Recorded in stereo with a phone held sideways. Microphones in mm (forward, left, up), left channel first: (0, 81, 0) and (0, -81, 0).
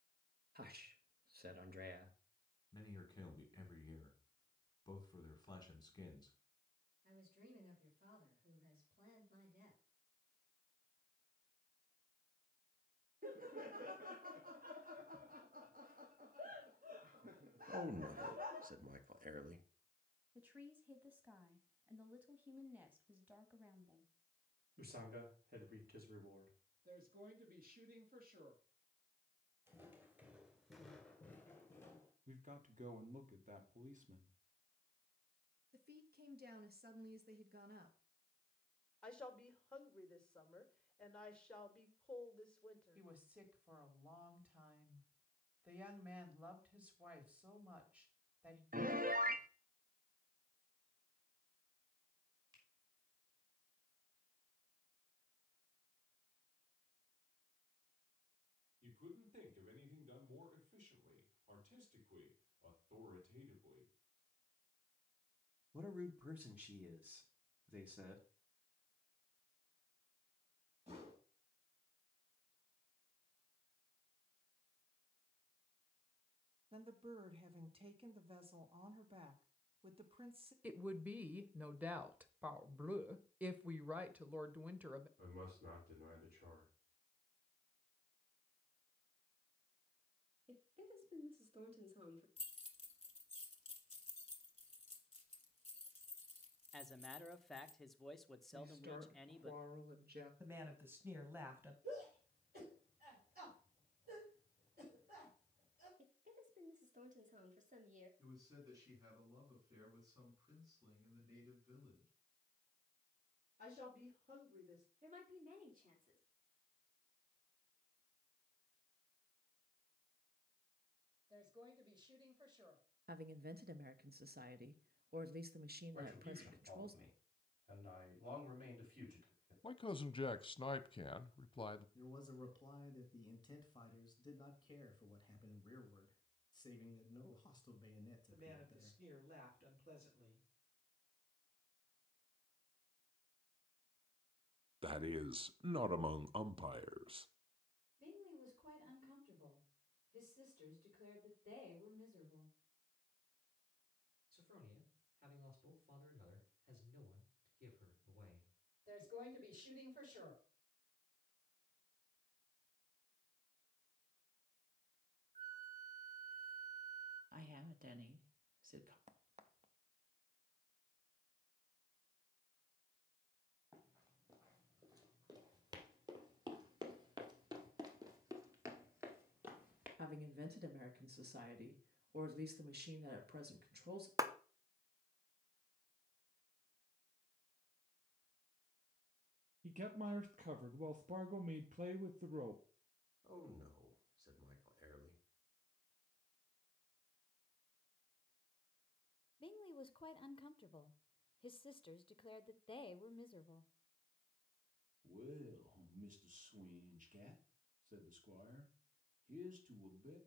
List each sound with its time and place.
0.6 s a man speaking: 75° right (ahead or behind), 1.5 m
2.7 s a man speaking: 25° left (ahead or behind), 1.8 m
7.0 s a woman speaking: 65° right (ahead or behind), 5 m
13.2 s laughter: 60° right (ahead or behind), 0.9 m
17.7 s a man speaking: 60° right (ahead or behind), 1.0 m
20.4 s a woman speaking: 10° right (ahead or behind), 1.6 m
24.8 s a man speaking: 75° right (ahead or behind), 3.5 m
26.9 s a woman speaking: 65° right (ahead or behind), 2.5 m
29.7 s footsteps: 15° right (ahead or behind), 1.9 m; by 32.1 s 15° left (ahead or behind), 2.5 m
32.3 s a man speaking: 50° right (ahead or behind), 1.5 m
35.7 s a woman speaking: 75° right (ahead or behind), 1.3 m
39.0 s a woman speaking: 5° left (ahead or behind), 1.9 m
43.0 s a woman speaking: 10° right (ahead or behind), 2 m
48.7 s a piano: 60° right (ahead or behind), 0.6 m
52.5 s a finger snap: 25° right (ahead or behind), 5 m
58.8 s a man speaking: 50° right (ahead or behind), 4 m
65.7 s a man speaking: 10° right (ahead or behind), 1.2 m
70.9 s a whoosh: 40° right (ahead or behind), 2.5 m
76.7 s a woman speaking: 35° right (ahead or behind), 1.5 m
80.6 s a woman speaking: 10° right (ahead or behind), 1.0 m
85.2 s a man speaking: 85° right, 4 m
90.5 s a woman speaking: 35° right (ahead or behind), 2.5 m
92.4 s keys jangling: 35° left (ahead or behind), 1.5 m
96.7 s a man speaking: centre (ahead or behind), 0.9 m
98.5 s a woman speaking: 75° right (ahead or behind), 1.7 m
100.4 s a man speaking: 15° right (ahead or behind), 1.7 m
101.8 s a shout: 70° right (ahead or behind), 5 m
106.0 s a woman speaking: 50° right (ahead or behind), 2 m
108.2 s a man speaking: 25° right (ahead or behind), 4.5 m
113.6 s a woman speaking: 75° right (ahead or behind), 4.5 m
115.0 s a woman speaking: 60° right (ahead or behind), 4 m
121.3 s a woman speaking: 30° right (ahead or behind), 2.5 m
123.1 s a woman speaking: 75° right (ahead or behind), 0.9 m
125.9 s a man speaking: 55° right (ahead or behind), 6 m
129.6 s a man speaking: 35° left (ahead or behind), 0.6 m
131.9 s a man speaking: 25° left (ahead or behind), 1.9 m
138.3 s a man speaking: 70° right (ahead or behind), 4.5 m
144.8 s a man speaking: 35° right (ahead or behind), 0.5 m
148.0 s a woman speaking: 60° right (ahead or behind), 5.5 m
154.3 s a man speaking: 70° right (ahead or behind), 5 m
158.9 s a woman speaking: 55° right (ahead or behind), 6 m
165.3 s a flute: 60° right (ahead or behind), 1.1 m
167.3 s a woman speaking: 60° right (ahead or behind), 1.4 m
169.1 s a crack: 45° right (ahead or behind), 0.7 m
173.7 s running footsteps: 20° right (ahead or behind), 3 m; by 179.9 s 10° right (ahead or behind), 2 m
180.0 s a woman speaking: 85° right, 2 m
184.2 s a clap: 20° right (ahead or behind), 0.7 m
189.6 s a man speaking: 50° right (ahead or behind), 0.8 m
193.2 s a man speaking: 25° right (ahead or behind), 2.5 m
199.4 s a woman speaking: 30° left (ahead or behind), 0.8 m
205.0 s a man speaking: 55° right (ahead or behind), 2.5 m